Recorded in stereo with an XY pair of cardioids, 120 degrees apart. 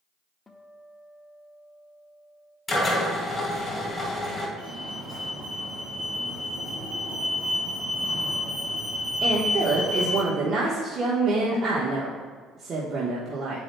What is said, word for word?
And Philip is one of the nicest young men I know, said Brenda politely.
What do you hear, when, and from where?
0.5 s a guitar: 20° left, 0.6 m
2.7 s a drill: 25° left, 2.5 m
4.6 s a fire alarm: 45° right, 2.5 m
9.2 s a woman speaking: 45° right, 1.2 m